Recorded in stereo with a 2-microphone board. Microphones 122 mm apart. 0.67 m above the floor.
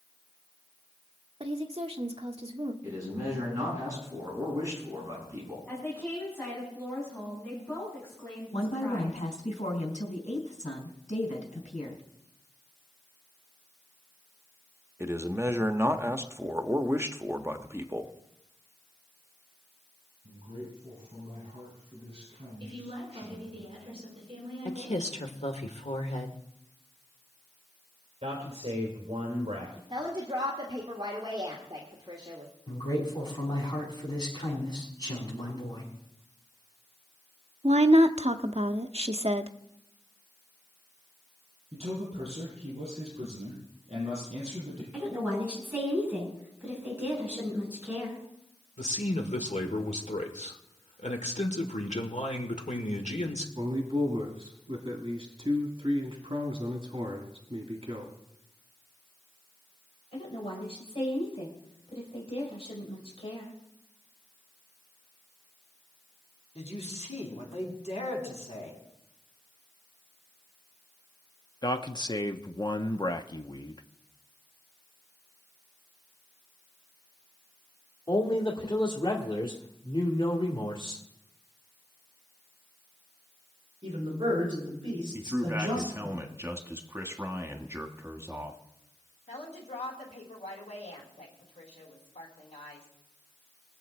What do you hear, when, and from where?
1.4 s a woman speaking: 50° right (ahead or behind), 1.6 m
2.8 s a man speaking: 25° right (ahead or behind), 8 m
5.7 s a woman speaking: 10° left (ahead or behind), 5 m
8.5 s a woman speaking: 80° left, 4 m
15.0 s a man speaking: 20° right (ahead or behind), 1.0 m
20.2 s a man speaking: 55° right (ahead or behind), 6.5 m
22.6 s a woman speaking: 45° right (ahead or behind), 8.5 m
24.6 s a woman speaking: 65° left (ahead or behind), 1.6 m
28.2 s a man speaking: 50° right (ahead or behind), 2.5 m
29.9 s a woman speaking: 40° right (ahead or behind), 1.9 m
32.7 s a man speaking: 35° left (ahead or behind), 6 m
37.6 s a woman speaking: 55° right (ahead or behind), 0.9 m
41.7 s a man speaking: 60° right (ahead or behind), 7.5 m
44.9 s a woman speaking: 15° right (ahead or behind), 8.5 m
48.8 s a man speaking: 70° left (ahead or behind), 2.0 m
53.6 s a man speaking: 45° right (ahead or behind), 1.6 m
60.1 s a woman speaking: 50° left (ahead or behind), 3 m
66.5 s a man speaking: 60° left (ahead or behind), 5.5 m
71.6 s a man speaking: 35° left (ahead or behind), 0.8 m
78.1 s a man speaking: 40° left (ahead or behind), 2 m
83.8 s a man speaking: 40° right (ahead or behind), 6.5 m
85.1 s a man speaking: 20° right (ahead or behind), 1.4 m
89.3 s a woman speaking: 65° left (ahead or behind), 3 m